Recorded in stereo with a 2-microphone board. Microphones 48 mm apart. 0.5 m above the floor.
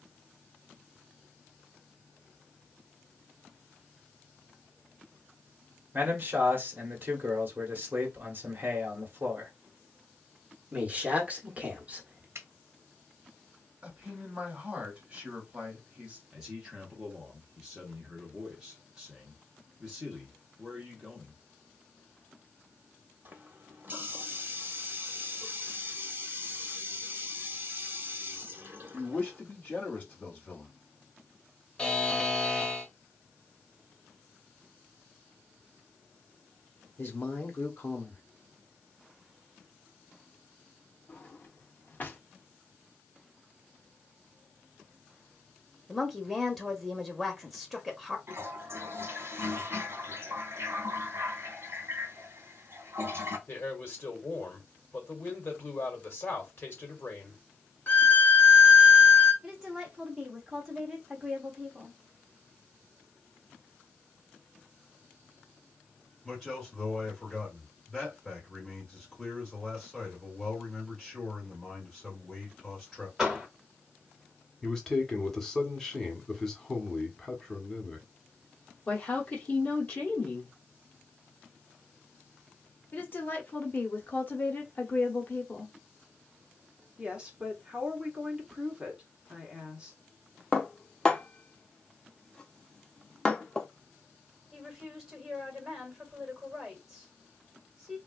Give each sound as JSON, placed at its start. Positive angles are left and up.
{"t": 5.9, "sound": "a man speaking", "side_deg": -40, "distance_m": 1.1}
{"t": 10.7, "sound": "a man speaking", "side_deg": -30, "distance_m": 1.1}
{"t": 12.3, "sound": "a finger snap", "side_deg": -65, "distance_m": 1.1}
{"t": 13.8, "sound": "a man speaking", "side_deg": -20, "distance_m": 1.4}
{"t": 16.3, "sound": "a man speaking", "side_deg": -15, "distance_m": 0.9}
{"t": 23.2, "sound": "a running tap", "side_deg": -45, "distance_m": 0.8}
{"t": 28.9, "sound": "a man speaking", "side_deg": 35, "distance_m": 1.7}
{"t": 31.8, "sound": "a buzzer", "side_deg": 20, "distance_m": 0.6}
{"t": 37.0, "sound": "a man speaking", "side_deg": 45, "distance_m": 0.9}
{"t": 41.1, "sound": "a drawer", "side_deg": 40, "distance_m": 0.6}
{"t": 45.9, "sound": "a woman speaking", "side_deg": 5, "distance_m": 0.8}
{"t": 48.3, "sound": "a toilet flushing", "side_deg": -65, "distance_m": 0.9}
{"t": 53.5, "sound": "a man speaking", "side_deg": 45, "distance_m": 1.5}
{"t": 57.9, "sound": "a violin", "side_deg": 35, "distance_m": 0.8}
{"t": 59.4, "sound": "a woman speaking", "side_deg": -5, "distance_m": 1.1}
{"t": 66.2, "sound": "a man speaking", "side_deg": 10, "distance_m": 1.7}
{"t": 73.2, "sound": "a door slam", "side_deg": -10, "distance_m": 1.3}
{"t": 74.6, "sound": "a man speaking", "side_deg": 10, "distance_m": 1.2}
{"t": 78.9, "sound": "a woman speaking", "side_deg": 30, "distance_m": 1.0}
{"t": 82.9, "sound": "a woman speaking", "side_deg": 40, "distance_m": 0.9}
{"t": 87.0, "sound": "a woman speaking", "side_deg": -20, "distance_m": 1.1}
{"t": 90.5, "sound": "dishes clattering", "side_deg": 15, "distance_m": 0.5}
{"t": 94.5, "sound": "a woman speaking", "side_deg": -5, "distance_m": 1.6}